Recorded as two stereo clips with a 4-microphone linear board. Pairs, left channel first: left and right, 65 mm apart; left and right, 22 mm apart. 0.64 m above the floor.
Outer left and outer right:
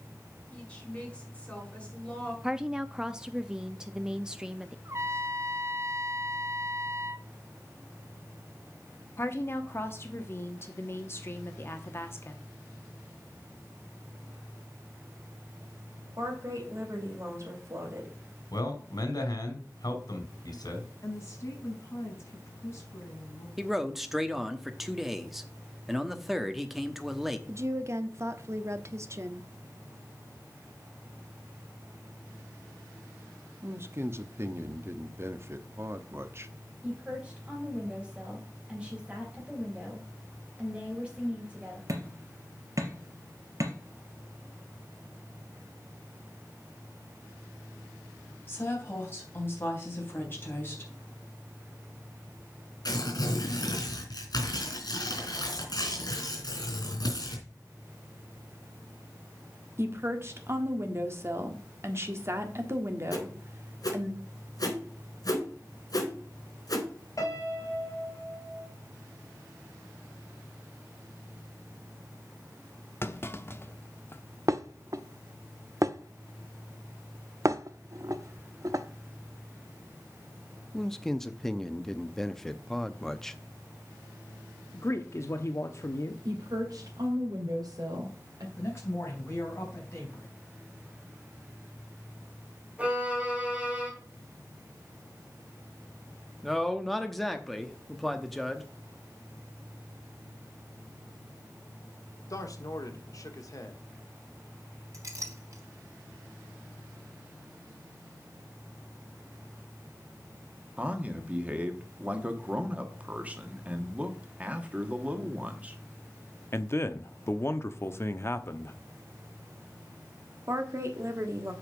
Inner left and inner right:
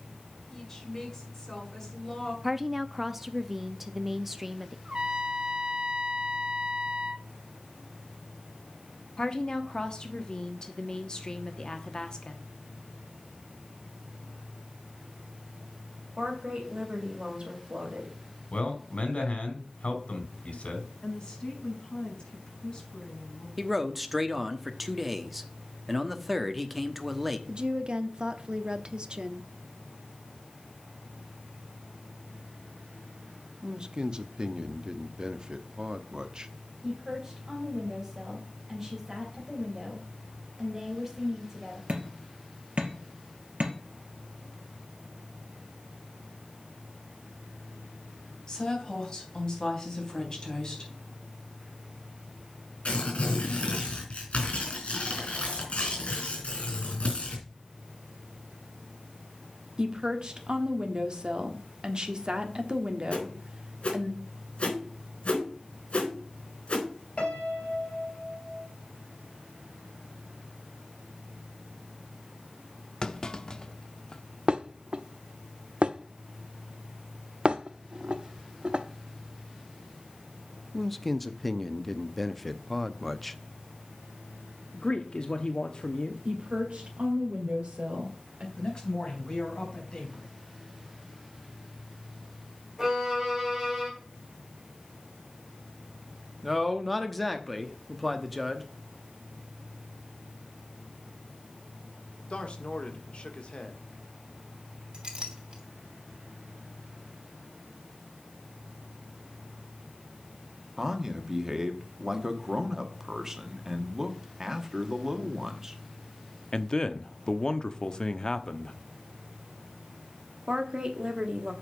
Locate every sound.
0.5 s a woman speaking: 25° left (ahead or behind), 5.5 m
2.4 s a woman speaking: 10° right (ahead or behind), 0.5 m
4.8 s a trumpet: 45° right (ahead or behind), 0.7 m
9.2 s a woman speaking: 40° left (ahead or behind), 1.1 m
16.2 s a woman speaking: 45° right (ahead or behind), 3 m
18.5 s a man speaking: 80° left, 2.5 m
21.0 s a woman speaking: 40° left (ahead or behind), 4.5 m
23.6 s a man speaking: 5° right (ahead or behind), 1.0 m
27.5 s a woman speaking: 45° right (ahead or behind), 0.9 m
33.6 s a man speaking: 40° right (ahead or behind), 0.8 m
36.8 s a woman speaking: 10° right (ahead or behind), 3 m
41.9 s hammering: 55° right (ahead or behind), 3 m
48.5 s a woman speaking: 35° left (ahead or behind), 3.5 m
52.9 s tearing paper: 75° left (ahead or behind), 3.5 m
59.8 s a woman speaking: 40° right (ahead or behind), 1.6 m
63.1 s a whoosh: 70° left (ahead or behind), 3.5 m
67.2 s a piano: 50° left (ahead or behind), 3.5 m
73.0 s a clunk: 35° left (ahead or behind), 0.7 m
74.5 s dishes clattering: 55° right (ahead or behind), 0.7 m
80.7 s a man speaking: 5° left (ahead or behind), 0.6 m
84.7 s a man speaking: 45° left (ahead or behind), 0.8 m
86.2 s a woman speaking: 75° right (ahead or behind), 2.0 m
88.6 s a man speaking: 40° left (ahead or behind), 5 m
92.8 s a violin: 15° right (ahead or behind), 2.5 m
96.4 s a man speaking: centre (ahead or behind), 0.8 m
102.3 s a man speaking: 60° left (ahead or behind), 1.5 m
104.9 s a clink: 50° right (ahead or behind), 2.5 m
110.8 s a man speaking: 20° right (ahead or behind), 1.2 m
116.5 s a man speaking: 40° left (ahead or behind), 0.7 m
120.5 s a woman speaking: 50° right (ahead or behind), 1.4 m